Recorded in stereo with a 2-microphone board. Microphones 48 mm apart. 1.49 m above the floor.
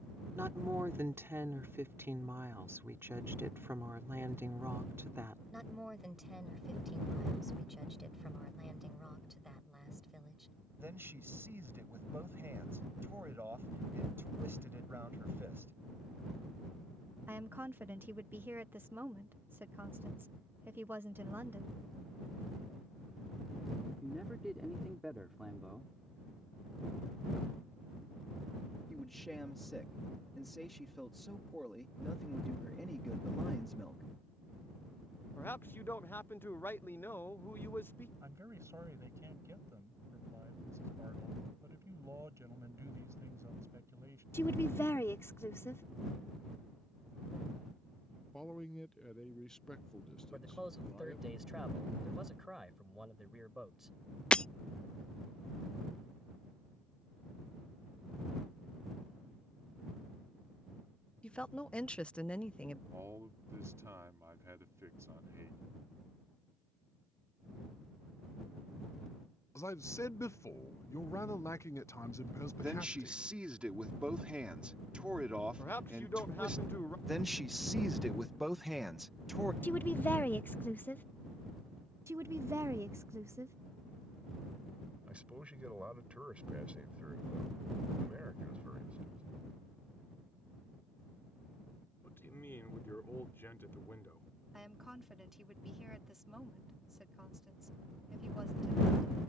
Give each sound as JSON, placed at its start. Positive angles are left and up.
{"t": 0.3, "sound": "a woman speaking", "side_deg": -60}
{"t": 5.5, "sound": "a woman speaking", "side_deg": 0}
{"t": 10.8, "sound": "a man speaking", "side_deg": -55}
{"t": 17.3, "sound": "a woman speaking", "side_deg": -50}
{"t": 24.0, "sound": "a man speaking", "side_deg": -5}
{"t": 28.9, "sound": "a man speaking", "side_deg": 5}
{"t": 35.4, "sound": "a man speaking", "side_deg": 50}
{"t": 38.2, "sound": "a man speaking", "side_deg": -90}
{"t": 44.3, "sound": "a woman speaking", "side_deg": 65}
{"t": 48.3, "sound": "a man speaking", "side_deg": 10}
{"t": 50.3, "sound": "a man speaking", "side_deg": -10}
{"t": 54.3, "sound": "breaking glass", "side_deg": 20}
{"t": 61.2, "sound": "a woman speaking", "side_deg": 25}
{"t": 62.9, "sound": "a man speaking", "side_deg": -80}
{"t": 69.5, "sound": "a man speaking", "side_deg": 85}
{"t": 72.6, "sound": "a man speaking", "side_deg": -25}
{"t": 75.6, "sound": "a man speaking", "side_deg": 50}
{"t": 77.1, "sound": "a man speaking", "side_deg": -5}
{"t": 79.6, "sound": "a woman speaking", "side_deg": 40}
{"t": 82.1, "sound": "a woman speaking", "side_deg": -80}
{"t": 85.1, "sound": "a man speaking", "side_deg": -25}
{"t": 92.0, "sound": "a man speaking", "side_deg": 55}
{"t": 94.5, "sound": "a woman speaking", "side_deg": -5}